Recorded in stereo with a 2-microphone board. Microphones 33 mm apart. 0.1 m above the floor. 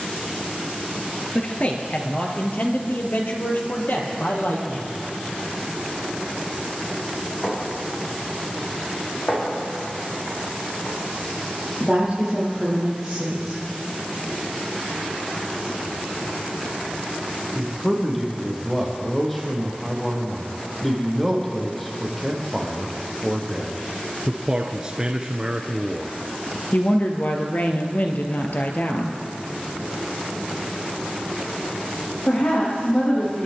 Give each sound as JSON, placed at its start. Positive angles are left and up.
{"t": 1.4, "sound": "a man speaking", "side_deg": 40, "distance_m": 2.0}
{"t": 7.4, "sound": "a clink", "side_deg": 30, "distance_m": 5.0}
{"t": 11.8, "sound": "a woman speaking", "side_deg": -10, "distance_m": 5.0}
{"t": 17.6, "sound": "a man speaking", "side_deg": 5, "distance_m": 3.5}
{"t": 24.3, "sound": "a man speaking", "side_deg": -20, "distance_m": 1.1}
{"t": 26.7, "sound": "a woman speaking", "side_deg": 50, "distance_m": 1.8}
{"t": 32.3, "sound": "a woman speaking", "side_deg": 75, "distance_m": 6.0}